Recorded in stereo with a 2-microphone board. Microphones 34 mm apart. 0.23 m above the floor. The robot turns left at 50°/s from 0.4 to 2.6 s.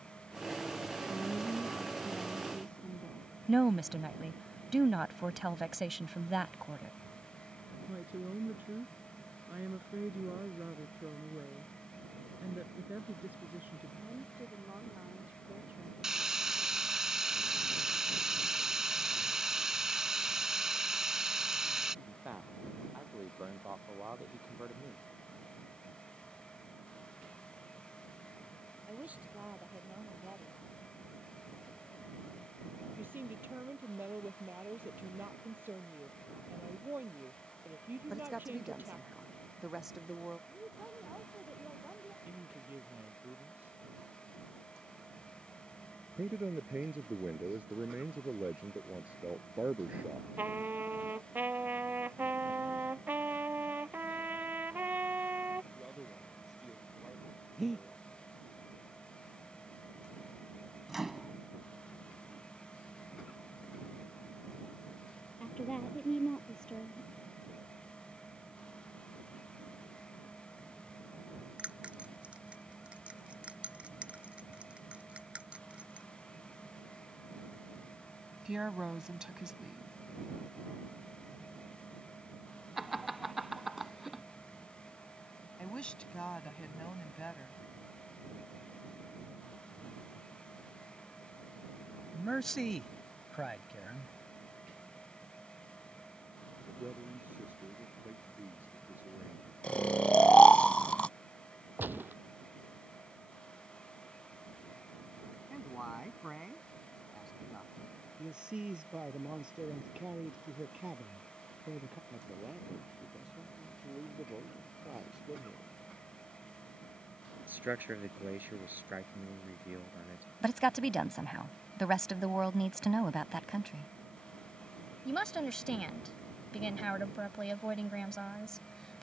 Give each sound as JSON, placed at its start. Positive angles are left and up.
{"t": 1.0, "sound": "a woman speaking", "azimuth_deg": 125}
{"t": 3.5, "sound": "a woman speaking", "side_deg": -5}
{"t": 7.9, "sound": "a woman speaking", "side_deg": -60}
{"t": 14.0, "sound": "a woman speaking", "side_deg": -65}
{"t": 16.0, "sound": "frying", "side_deg": -20}
{"t": 22.1, "sound": "a man speaking", "side_deg": -50}
{"t": 28.9, "sound": "a woman speaking", "side_deg": -45}
{"t": 33.0, "sound": "a woman speaking", "side_deg": -75}
{"t": 38.1, "sound": "a woman speaking", "side_deg": -10}
{"t": 40.5, "sound": "a woman speaking", "side_deg": -15}
{"t": 42.2, "sound": "a man speaking", "side_deg": -60}
{"t": 46.2, "sound": "a man speaking", "side_deg": -45}
{"t": 50.4, "sound": "a trumpet", "side_deg": -60}
{"t": 55.7, "sound": "a man speaking", "side_deg": -5}
{"t": 57.6, "sound": "breathing", "side_deg": 0}
{"t": 60.9, "sound": "a microwave", "side_deg": -10}
{"t": 65.4, "sound": "a woman speaking", "side_deg": 25}
{"t": 71.6, "sound": "a bell", "side_deg": -35}
{"t": 78.5, "sound": "a woman speaking", "side_deg": -20}
{"t": 82.8, "sound": "laughter", "side_deg": -5}
{"t": 85.6, "sound": "a woman speaking", "side_deg": 35}
{"t": 92.1, "sound": "a man speaking", "side_deg": 15}
{"t": 96.7, "sound": "a man speaking", "side_deg": -70}
{"t": 99.6, "sound": "snoring", "side_deg": 40}
{"t": 101.8, "sound": "a gunshot", "side_deg": -75}
{"t": 105.5, "sound": "a man speaking", "side_deg": 10}
{"t": 108.2, "sound": "a man speaking", "side_deg": -30}
{"t": 112.1, "sound": "a man speaking", "side_deg": -20}
{"t": 117.5, "sound": "a man speaking", "side_deg": -65}
{"t": 120.4, "sound": "a woman speaking", "side_deg": 15}
{"t": 125.0, "sound": "a woman speaking", "side_deg": 20}